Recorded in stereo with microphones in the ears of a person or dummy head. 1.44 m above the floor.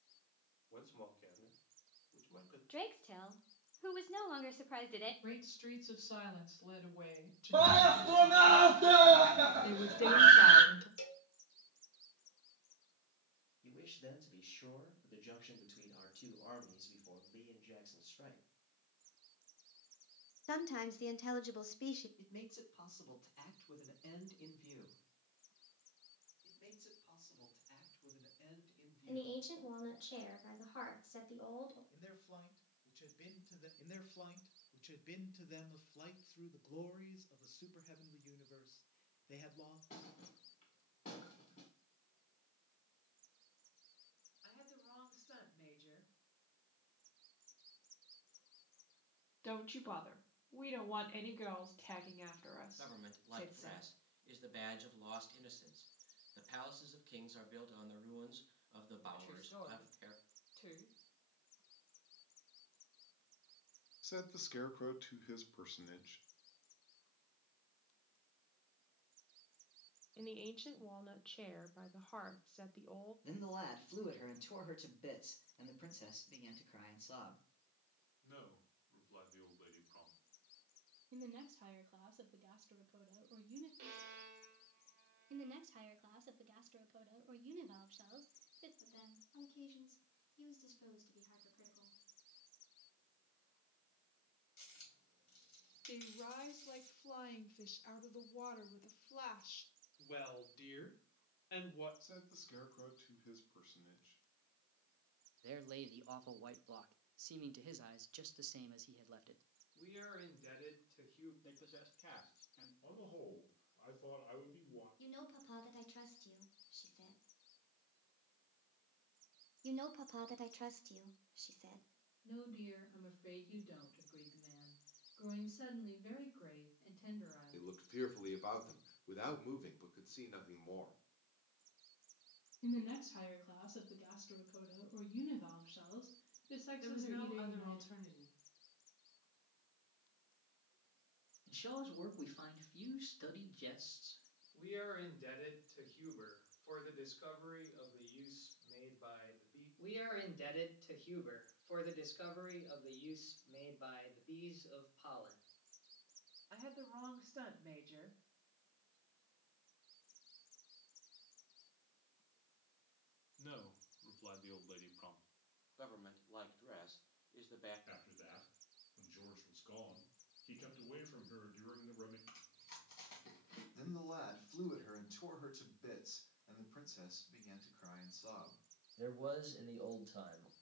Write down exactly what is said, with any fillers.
Drakestail, who was no longer surprised at it. Great streets of silence led away to Astronauta! It was day five until... He wished then to be sure of the junction between our two armies before Lee and Jackson strike. Sometimes the intelligible species... It makes it possible to act with an end in view. It makes it possible to act with an end in view. In the ancient walnut chair by the hearth sat the old... In their flight, which had been to them, in their flight, which had been to them a flight through the glories of a superheavenly universe, they had lost... I had the wrong stunt, Major. Don't you bother. We don't want any girls tagging after us. Government, like dress, is the badge of lost innocence. The palaces of kings are built on the ruins of the bowers of terror. Two. Said the Scarecrow to his personage. In the ancient walnut chair by the hearth sat the old... Then the lad flew at her and tore her to bits, and the princess began to cry and sob. No, replied the old lady promptly. In the next higher class of the Gasteropoda or Univalve... In the next higher class of the Gasteropoda or Univalve shells... But then, on occasions, he was disposed to be hypercritical. They rise like flying fish out of the water with a flash. Well, dear, and what... Said the Scarecrow to his personage. There lay the awful white block, seeming to his eyes just the same as he had left it. We are indebted to Hugh. They possessed castes, and on the whole, I thought I would be one. You know, Papa, that I trust you, she said. You know, Papa, that I trust you, she said. No, dear, I'm afraid you don't, agreed the man, growing suddenly very grave and tender-eyed. They looked fearfully about them, without moving, but could see nothing more. In the next higher class of the Gasteropoda or Univalve shells, the sexes there was no other united. Alternative. In Shaw's work we find few studied jests. We are indebted to Huber for the discovery of the use made by the bee. We are indebted to Huber for the discovery of the use made by the bees of pollen. I had the wrong stunt, Major. No, replied the old lady promptly. Government, like dress, is the bad... After that, when George was gone, he kept away from her during the remaining... Then the lad flew at her and tore her to bits, and the princess began to cry and sob. There was in the old time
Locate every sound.
0.7 s a man speaking: 85° left, 2.5 m
2.7 s a woman speaking: centre (ahead or behind), 0.6 m
5.2 s a woman speaking: 80° left, 2.5 m
7.5 s a scream: 25° right (ahead or behind), 1.1 m
9.6 s a woman speaking: 75° left (ahead or behind), 0.9 m
11.0 s a cowbell: 65° left (ahead or behind), 1.3 m
13.6 s a man speaking: 65° left (ahead or behind), 2 m
20.5 s a woman speaking: 50° left (ahead or behind), 0.5 m
22.2 s a man speaking: 85° left, 3 m
26.4 s a man speaking: 80° left, 3 m
29.1 s a woman speaking: 60° left (ahead or behind), 1.7 m
31.9 s a man speaking: 65° left (ahead or behind), 1.2 m
33.8 s a man speaking: 50° left (ahead or behind), 0.8 m
39.9 s a thud: 40° left (ahead or behind), 1.9 m
44.4 s a woman speaking: 75° left (ahead or behind), 3.5 m
49.4 s a woman speaking: 15° left (ahead or behind), 0.9 m
52.8 s a man speaking: 50° right (ahead or behind), 1.2 m
59.1 s a woman speaking: 20° left (ahead or behind), 0.9 m
64.0 s a man speaking: 50° left (ahead or behind), 0.6 m
70.2 s a woman speaking: 5° left (ahead or behind), 0.5 m
73.2 s a man speaking: 35° left (ahead or behind), 1.3 m
78.2 s a man speaking: 85° left, 3.5 m
81.1 s a woman speaking: 40° right (ahead or behind), 0.6 m
83.8 s a violin: 45° right (ahead or behind), 1.0 m
85.3 s a woman speaking: 35° right (ahead or behind), 0.7 m
88.8 s a woman speaking: 70° left (ahead or behind), 3 m
94.6 s a dropped coin: 45° left (ahead or behind), 1.6 m
95.9 s a woman speaking: 50° left (ahead or behind), 0.7 m
100.0 s a woman speaking: 55° left (ahead or behind), 1.4 m
102.0 s a man speaking: 60° left (ahead or behind), 1.9 m
105.4 s a man speaking: 85° right, 0.5 m
109.8 s a man speaking: 55° left (ahead or behind), 1.8 m
111.4 s a man speaking: 40° left (ahead or behind), 1.0 m
112.8 s a man speaking: 65° left (ahead or behind), 2 m
115.0 s a woman speaking: 65° left (ahead or behind), 1.2 m
119.6 s a woman speaking: 55° right (ahead or behind), 0.6 m
122.2 s a woman speaking: 80° left, 2.5 m
127.5 s a man speaking: 45° left (ahead or behind), 0.9 m
132.6 s a woman speaking: 75° left (ahead or behind), 1.7 m
136.8 s a woman speaking: 80° left, 2.5 m
141.5 s a man speaking: 85° left, 1.9 m
144.5 s a man speaking: 80° left, 2.5 m
149.8 s a man speaking: 85° left, 2.5 m
156.5 s a woman speaking: 20° right (ahead or behind), 1.0 m
163.4 s a man speaking: 45° left (ahead or behind), 1.0 m
165.8 s a man speaking: 20° left (ahead or behind), 1.0 m
167.9 s a man speaking: 75° left (ahead or behind), 1.4 m
172.3 s chewing: 60° left (ahead or behind), 2 m
173.7 s a man speaking: 85° left, 2.5 m
179.0 s a man speaking: 55° right (ahead or behind), 1.2 m